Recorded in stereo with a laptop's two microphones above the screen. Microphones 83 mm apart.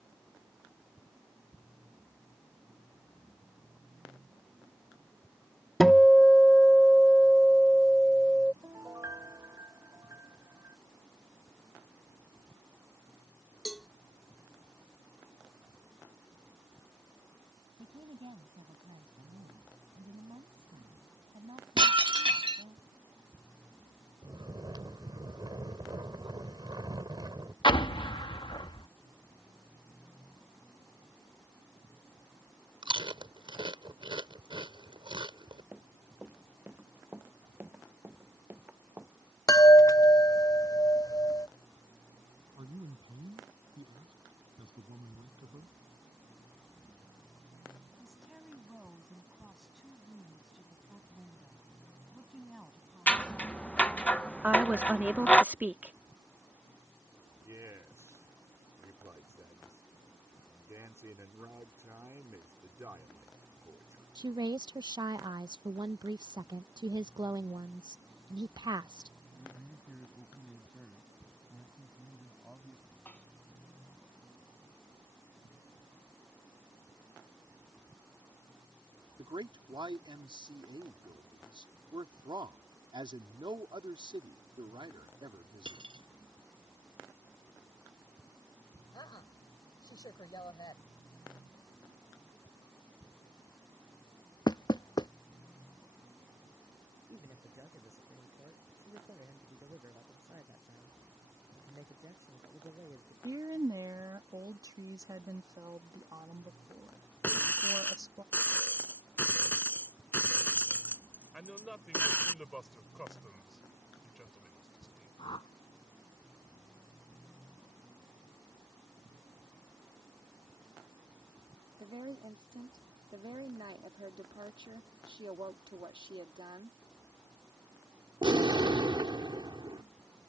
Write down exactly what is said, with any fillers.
I was unable to speak. Yes, replied Sadness. Dancing in ragtime is the dialect of poetry. She raised her shy eyes for one brief second to his glowing ones, and he passed. The great Y M C A buildings were thronged, as in no other city the writer ever visited. Uh-uh. She shook her yellow head. Even if the judge of the Supreme Court, she reported him to be delivered up inside that town. To make a Jackson that would delay his... Here and there, old trees had been felled the autumn before, before a spot. I know nothing of filibuster customs, you gentlemen used to speak. The very instant, the very night of her departure, she awoke to what she had done.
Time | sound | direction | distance
5.8 | a guitar | 5° left (ahead or behind) | ?
8.6 | a piano | 40° right (ahead or behind) | ?
13.7 | a cowbell | 5° left (ahead or behind) | ?
17.8 | a woman speaking | 85° right | ?
21.8 | dishes clattering | 70° right (ahead or behind) | ?
24.2 | snoring | 60° right (ahead or behind) | ?
27.6 | an explosion | 75° left (ahead or behind) | ?
32.8 | chewing | 80° right | ?
35.7 | running footsteps | 20° right (ahead or behind) | ?
39.5 | a chime | 45° left (ahead or behind) | ?
42.6 | a man speaking | 70° right (ahead or behind) | ?
48.0 | a woman speaking | 10° right (ahead or behind) | ?
53.1 | scissors | 15° left (ahead or behind) | ?
54.4 | a woman speaking | 15° right (ahead or behind) | ?
57.4 | a man speaking | 35° right (ahead or behind) | ?
64.2 | a woman speaking | 55° right (ahead or behind) | ?
69.3 | a man speaking | 5° left (ahead or behind) | ?
73.0 | dishes clattering | 15° left (ahead or behind) | ?
79.2 | a man speaking | 70° right (ahead or behind) | ?
85.7 | cutlery clinking | 85° right | ?
88.9 | a woman speaking | 55° left (ahead or behind) | ?
94.5 | knocking | 55° left (ahead or behind) | ?
97.1 | a man speaking | 40° right (ahead or behind) | ?
103.2 | a woman speaking | 50° right (ahead or behind) | ?
107.2 | breaking glass | 25° left (ahead or behind) | ?
111.3 | a man speaking | 5° right (ahead or behind) | ?
115.2 | a whoosh | 80° left | ?
121.8 | a woman speaking | 75° right (ahead or behind) | ?
128.2 | an explosion | 65° right (ahead or behind) | ?